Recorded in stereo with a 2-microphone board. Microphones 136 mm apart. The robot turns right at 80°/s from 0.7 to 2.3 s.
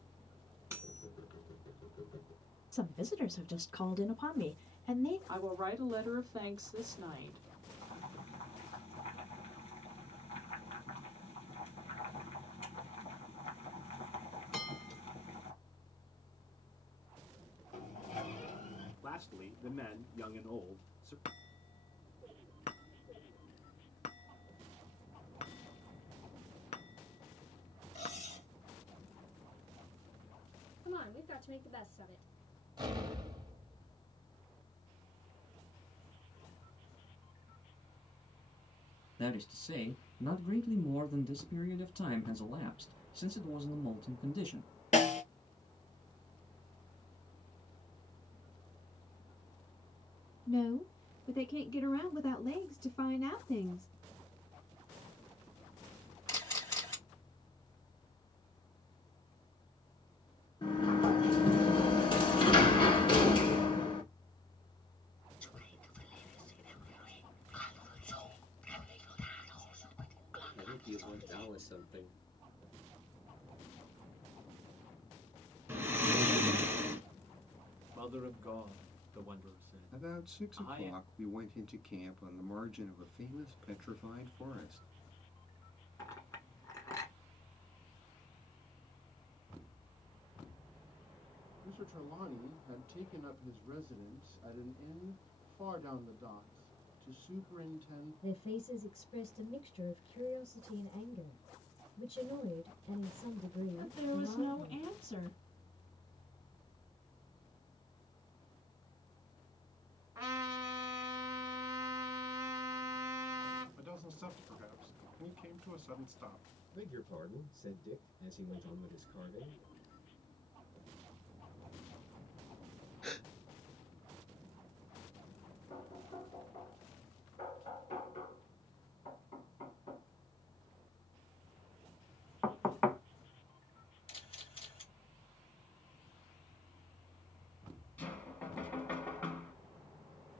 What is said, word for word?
Some visitors have just called in upon me, and they... I will write a letter of thanks this night. Lastly, the men, young and old, Come on, we've got to make the best of it. That is to say, not greatly more than this period of time has elapsed since it was in a molten condition. No, but they can't get around without legs to find out things. I think he was going down with something. Mother of God, the Wanderer said. About six o'clock, we went into camp on the margin of a famous petrified forest. Mister Trelawney had taken up his residence at an inn far down the docks to superintend. Their faces expressed a mixture of curiosity and anger, which annoyed, and in some degree... But there was no answer. A dozen steps, perhaps, and he came to a sudden stop. Beg your pardon, said Dick, as he went on with his carving.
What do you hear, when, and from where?
0.7 s cutlery clinking: 20° right (ahead or behind), 0.8 m; by 1.1 s 30° right (ahead or behind), 0.8 m
2.7 s a woman speaking: 30° left (ahead or behind), 1.3 m
5.3 s a woman speaking: 30° right (ahead or behind), 1.1 m
7.8 s boiling: 50° left (ahead or behind), 2 m
14.5 s a bell: 5° left (ahead or behind), 1.4 m
17.7 s a sliding door: 65° left (ahead or behind), 1.6 m
19.0 s a man speaking: 20° left (ahead or behind), 1.7 m
21.2 s a chime: 60° left (ahead or behind), 0.6 m
27.9 s cutlery clinking: 60° left (ahead or behind), 1.6 m
30.9 s a woman speaking: 50° left (ahead or behind), 1.6 m
32.8 s an explosion: 35° right (ahead or behind), 0.8 m
39.2 s a man speaking: 45° left (ahead or behind), 2 m
44.9 s a snare drum: 70° left (ahead or behind), 0.9 m
50.5 s a woman speaking: 30° left (ahead or behind), 1.3 m
56.3 s a camera shutter: 30° left (ahead or behind), 1.9 m
60.6 s a sliding door: 40° left (ahead or behind), 1.2 m
65.4 s whispering: 10° left (ahead or behind), 1.0 m
70.5 s a man speaking: 35° left (ahead or behind), 2 m
75.7 s snoring: 20° right (ahead or behind), 1.1 m
77.9 s a man speaking: 15° right (ahead or behind), 1.2 m
79.9 s a man speaking: 5° right (ahead or behind), 1.1 m
86.0 s a clink: 25° left (ahead or behind), 1.4 m
91.6 s a man speaking: 20° right (ahead or behind), 1.6 m
98.2 s a woman speaking: 40° left (ahead or behind), 1.9 m
103.8 s a woman speaking: 45° left (ahead or behind), 2.5 m
110.2 s a trumpet: 20° right (ahead or behind), 1.9 m
113.8 s a man speaking: 10° right (ahead or behind), 1.1 m
116.7 s a man speaking: 35° left (ahead or behind), 1.9 m
123.0 s a gasp: 5° left (ahead or behind), 0.8 m
125.7 s knocking: 50° left (ahead or behind), 1.7 m
132.4 s knocking: 10° left (ahead or behind), 0.7 m
134.1 s a camera shutter: 45° left (ahead or behind), 2.5 m
138.0 s knocking: 15° left (ahead or behind), 0.7 m